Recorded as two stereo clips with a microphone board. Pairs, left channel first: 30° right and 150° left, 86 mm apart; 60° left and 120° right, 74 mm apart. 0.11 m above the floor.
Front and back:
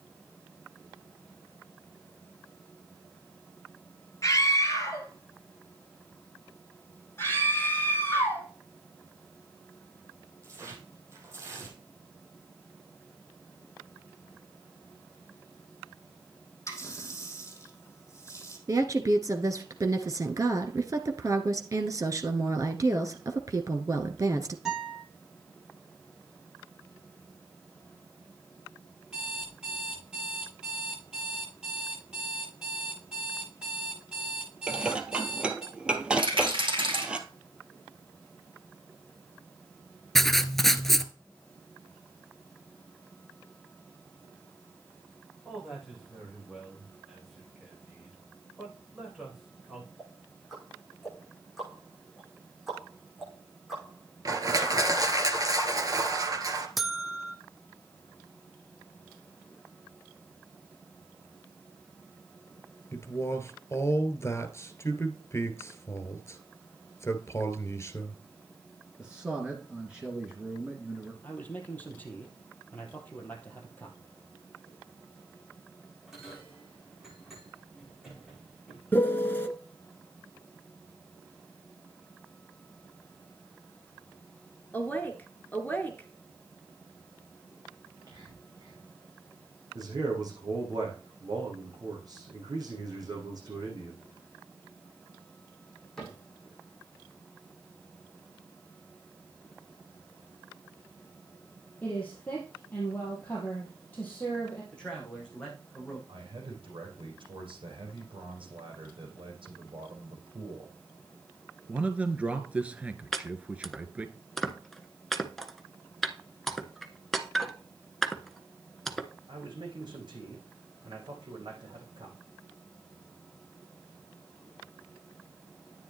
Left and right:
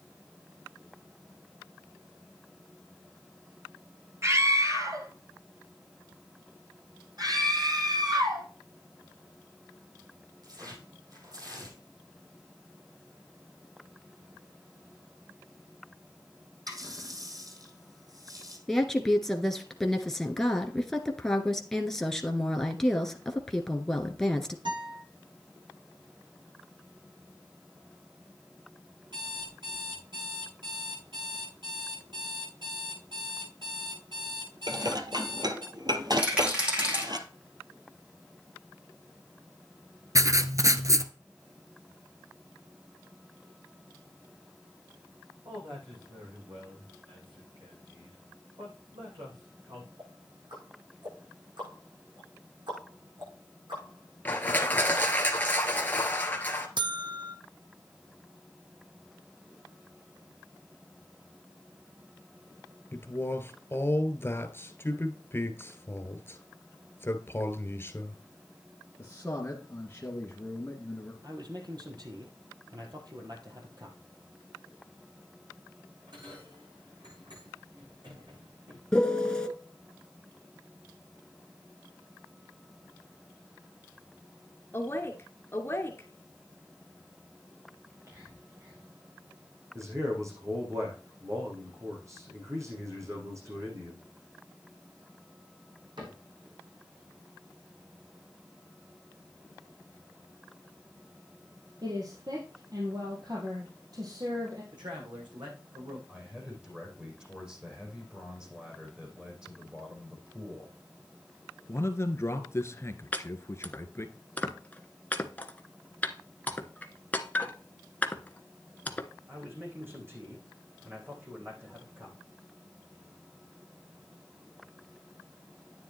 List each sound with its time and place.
4.2 s a scream: 75° right, 2 m; by 8.4 s 95° right, 4 m
10.4 s tearing paper: 155° right, 4 m
16.7 s a running tap: 85° right, 2.5 m
18.7 s a woman speaking: 140° left, 1.3 m
24.6 s a guitar: 125° right, 8.5 m
29.1 s an alarm clock: 130° right, 9.5 m
34.7 s dishes clattering: 135° right, 1.5 m
36.2 s a rattle: 165° left, 4.5 m
40.1 s writing: 115° right, 0.9 m
45.5 s a man speaking: 125° right, 9.5 m
50.0 s ticking: 120° right, 9 m
54.2 s crushing: 120° left, 1.8 m
56.8 s a buzzer: 125° right, 0.7 m
62.9 s a man speaking: 15° left, 1.6 m
69.0 s a man speaking: 85° left, 1.8 m
71.2 s a man speaking: 100° right, 3.5 m
76.1 s a bell: 125° right, 9.5 m
78.9 s a piano: 5° right, 1.3 m
84.7 s a woman speaking: 25° left, 1.7 m
88.0 s whispering: 170° right, 8 m
89.8 s a man speaking: 170° right, 6 m
96.0 s a cupboard door: 110° right, 4.5 m
101.8 s a woman speaking: 95° right, 3 m
104.7 s a man speaking: 110° right, 6 m
106.1 s a man speaking: 160° left, 5.5 m
111.7 s a man speaking: 85° left, 1.3 m
113.1 s chopping: 50° left, 1.1 m
119.3 s a man speaking: straight behind, 5.5 m